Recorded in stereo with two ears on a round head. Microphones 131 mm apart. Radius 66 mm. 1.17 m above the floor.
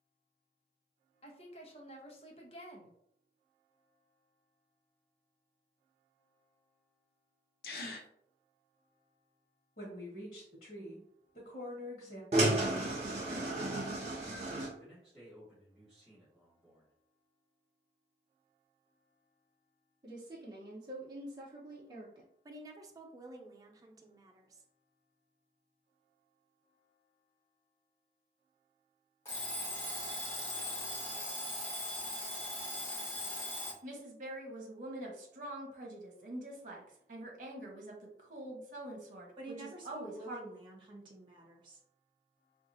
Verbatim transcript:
I think I shall never sleep again. When we reached the tree, the coroner examined it. The next day opened a new scene at Longbourn. It is sickening and so insufferably arrogant. But he never spoke willingly on hunting matters. Missus Barry was a woman of strong prejudice and dislikes, and her anger was of the cold, sullen sort, but he never spoke willingly on hunting matters.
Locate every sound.
1.2 s a woman speaking: 40° left (ahead or behind), 0.8 m
7.6 s a gasp: 75° left (ahead or behind), 0.6 m
9.8 s a woman speaking: 65° left (ahead or behind), 1.1 m
12.3 s a drill: 45° right (ahead or behind), 1.2 m
14.8 s a man speaking: 5° right (ahead or behind), 2 m
20.0 s a woman speaking: 30° right (ahead or behind), 0.8 m
22.4 s a woman speaking: 25° right (ahead or behind), 0.6 m
29.2 s an alarm clock: 15° left (ahead or behind), 1.2 m
33.8 s a woman speaking: 55° right (ahead or behind), 1.1 m
39.4 s a woman speaking: 35° right (ahead or behind), 1.3 m